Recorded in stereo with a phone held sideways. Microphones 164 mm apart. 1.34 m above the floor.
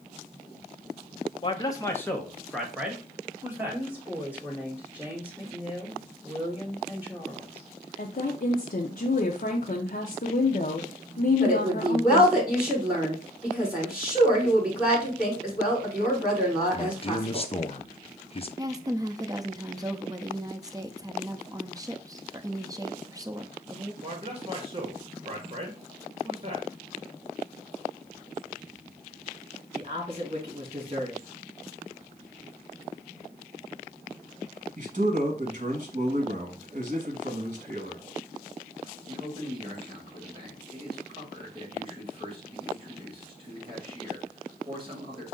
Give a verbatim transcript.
Why, bless my soul, fried bread. Who's that? These boys were named James McNeil, William, and Charles. At that instant, Julia Franklin passed the window. But it would be well that you should learn, because I'm sure you will be glad to think as well of your brother-in-law as possible. Miss Thorne. He's... Ask them half a dozen times over whether the United States had enough armed ships for any shape or sort. Why, bless my soul, fried bread. Who's that? The opposite wicket was deserted. He stood up and turned slowly round, as if in front of his tailor. In opening your account for the bank, it is proper that you should first be introduced to the cashier or some other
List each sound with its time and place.
1.4 s a man speaking: 30° left (ahead or behind), 0.8 m; by 3.8 s 15° right (ahead or behind), 1.8 m
3.7 s a woman speaking: 10° right (ahead or behind), 3 m
8.0 s a woman speaking: 60° left (ahead or behind), 0.6 m
11.4 s a woman speaking: 5° right (ahead or behind), 3 m
16.7 s a man speaking: 35° left (ahead or behind), 0.6 m
18.6 s a woman speaking: 20° right (ahead or behind), 0.5 m
24.0 s a man speaking: 35° right (ahead or behind), 1.3 m
29.7 s a man speaking: 35° right (ahead or behind), 2.5 m
34.8 s a man speaking: 50° right (ahead or behind), 1.4 m
39.1 s a man speaking: 30° right (ahead or behind), 2.0 m